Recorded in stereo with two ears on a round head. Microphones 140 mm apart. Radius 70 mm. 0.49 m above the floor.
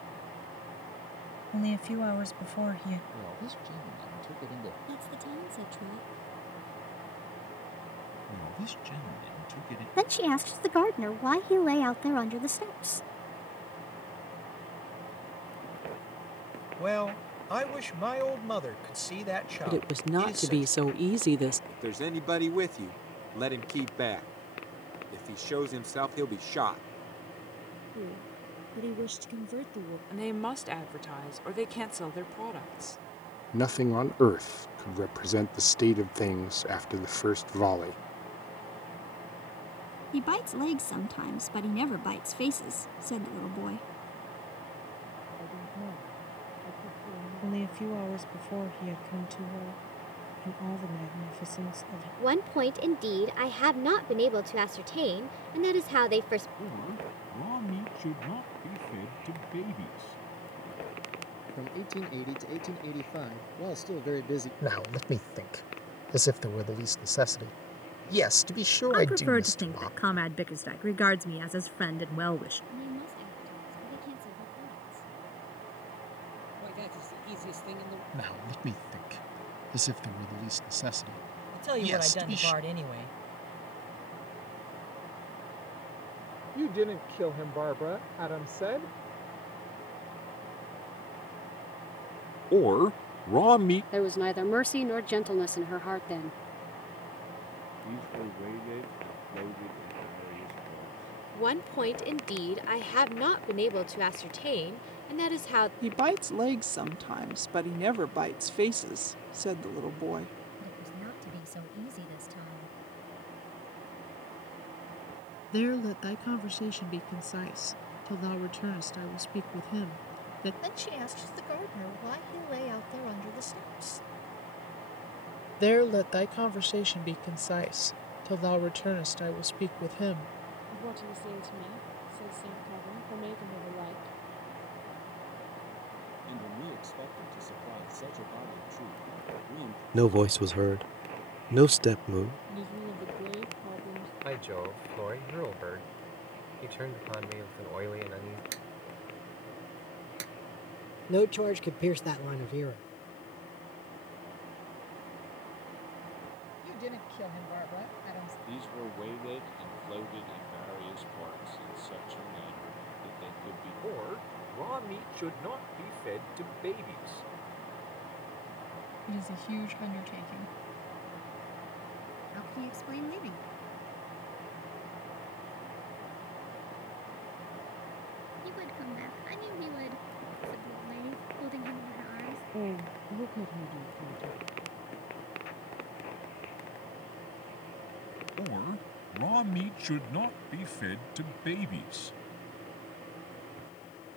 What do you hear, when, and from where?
1.5 s a woman speaking: 50° left (ahead or behind); by 3.0 s 70° left (ahead or behind)
3.1 s a man speaking: 25° right (ahead or behind)
4.9 s a woman speaking: 85° right
8.3 s a man speaking: 55° left (ahead or behind)
10.0 s a woman speaking: 10° left (ahead or behind)
16.8 s a man speaking: centre (ahead or behind)
19.7 s a woman speaking: 35° right (ahead or behind)
21.7 s a man speaking: 20° right (ahead or behind)
27.9 s a woman speaking: 80° right
30.1 s a woman speaking: 5° left (ahead or behind)
33.5 s a man speaking: 25° left (ahead or behind)
40.1 s a woman speaking: 35° left (ahead or behind)
45.4 s a woman speaking: 15° right (ahead or behind)
47.4 s a woman speaking: 5° left (ahead or behind)
52.2 s a woman speaking: 50° right (ahead or behind)
56.6 s a man speaking: 50° left (ahead or behind)
61.6 s a man speaking: 25° left (ahead or behind)
64.6 s a man speaking: 25° left (ahead or behind)
68.9 s a woman speaking: 15° left (ahead or behind)
72.7 s a woman speaking: 60° right (ahead or behind)
76.6 s a man speaking: 65° right (ahead or behind)
78.1 s a man speaking: 50° right (ahead or behind)
81.5 s a man speaking: 50° right (ahead or behind)
86.5 s a woman speaking: 15° right (ahead or behind)
92.5 s a man speaking: 30° left (ahead or behind)
93.9 s a woman speaking: 10° left (ahead or behind)
97.8 s a man speaking: 45° right (ahead or behind)
101.3 s a woman speaking: 55° left (ahead or behind)
105.8 s a woman speaking: 30° right (ahead or behind)
110.6 s a woman speaking: 65° right (ahead or behind)
115.5 s a woman speaking: 55° left (ahead or behind)
120.6 s a woman speaking: 55° left (ahead or behind)
125.6 s a woman speaking: 50° left (ahead or behind)
130.7 s a woman speaking: 35° right (ahead or behind)
136.3 s a man speaking: 25° right (ahead or behind)
139.9 s a man speaking: 40° right (ahead or behind)
142.5 s a woman speaking: 40° right (ahead or behind)
144.2 s a man speaking: 15° right (ahead or behind)
148.5 s a drawer: 85° right
151.1 s a man speaking: 50° left (ahead or behind)
156.6 s a woman speaking: 50° left (ahead or behind)
158.5 s a man speaking: centre (ahead or behind)
163.8 s a man speaking: 10° right (ahead or behind)
169.1 s a woman speaking: 55° left (ahead or behind)
172.3 s a woman speaking: 70° left (ahead or behind)
178.4 s a woman speaking: 75° right (ahead or behind)
182.5 s a woman speaking: 30° right (ahead or behind)
188.4 s a man speaking: 75° left (ahead or behind)